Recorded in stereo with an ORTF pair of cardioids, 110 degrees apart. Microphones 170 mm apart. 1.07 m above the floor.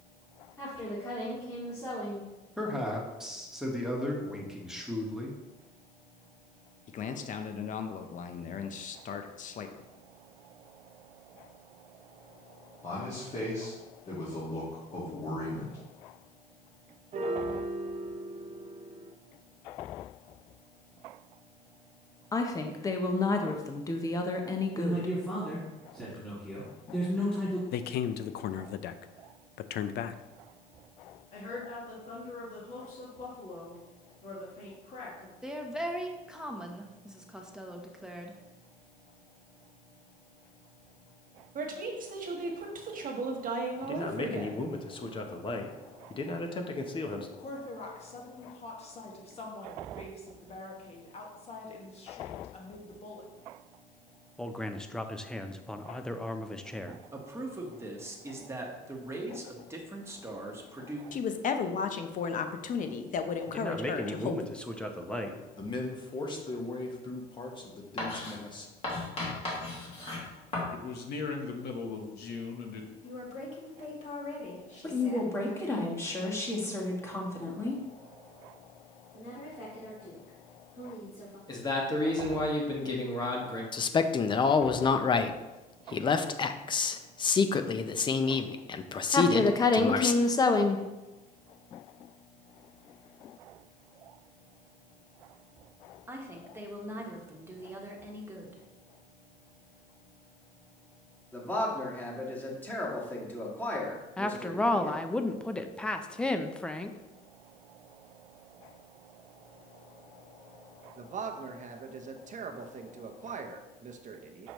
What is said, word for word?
After the cutting came the sewing. Perhaps, said the other, winking shrewdly. He glanced down at an envelope lying there and started slightly. On his face, there was a look of worriment. I think they will neither of them do the other any good. My dear father, said Pinocchio, there's no time to... They came to the corner of the deck, but turned back. I heard not the thunder of the hoofs of buffalo, nor the faint crack. They are very common, Missus Costello declared. Which means they shall be put to the trouble of dying all over again. He did not make any movement to switch out the light. He did not attempt to conceal himself. Courfeyrac suddenly caught sight of someone at the base of the barricade, outside in the street, amid the bullets. Old Grannis dropped his hands upon either arm of his chair. A proof of this is that the rays of different stars produce... She was ever watching for an opportunity that would encourage her to... Did not make any movement to switch out the light. The men forced their way through parts of the dense mass. It was nearing the middle of June, and it... You are breaking faith already, she But said. You will break it, I am sure, she asserted confidently. Never affected our Duke. Who needs so much? Is that the reason why you've been giving Rod great... Suspecting that all was not right, he left X secretly the same evening and proceeded After the cutting to came the sewing. I think they will neither of them do the other any good. The Wagner habit is a terrible thing to acquire. After all, I wouldn't put it past him, Frank. The Wagner habit is a terrible thing to acquire, Mister Idiot.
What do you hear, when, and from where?
0.6 s a woman speaking: 15° left, 2 m
2.6 s a man speaking: 5° right, 1.4 m
6.9 s a man speaking: 45° left, 0.7 m
12.8 s a man speaking: 35° left, 1.8 m
17.1 s a piano: 40° right, 0.7 m
22.3 s a woman speaking: 20° left, 0.7 m
24.8 s a man speaking: 5° left, 2.5 m
27.7 s a man speaking: 65° left, 0.5 m
31.3 s a woman speaking: 45° left, 1.6 m
35.4 s a woman speaking: 5° right, 1.0 m
41.5 s a woman speaking: 50° right, 1.4 m
43.8 s a man speaking: 30° left, 0.9 m
47.4 s a woman speaking: 35° left, 1.6 m
54.4 s a man speaking: 5° left, 0.6 m
57.1 s a man speaking: 15° right, 1.2 m
61.1 s a woman speaking: 45° left, 0.7 m
63.5 s a man speaking: 5° left, 0.8 m
65.6 s a man speaking: 25° left, 1.3 m
68.0 s writing: 35° left, 2 m
70.7 s a man speaking: 70° left, 1.2 m
73.0 s a woman speaking: 40° left, 2 m
74.8 s a woman speaking: 15° left, 1.7 m
79.1 s a woman speaking: 65° left, 2.5 m
81.5 s a man speaking: 25° left, 1.7 m
83.7 s a man speaking: 25° left, 0.5 m
89.1 s a woman speaking: 20° left, 0.7 m
96.1 s a woman speaking: 15° right, 1.4 m
101.3 s a man speaking: 10° left, 1.7 m
104.2 s a woman speaking: 5° left, 0.5 m
111.0 s a man speaking: 45° right, 0.8 m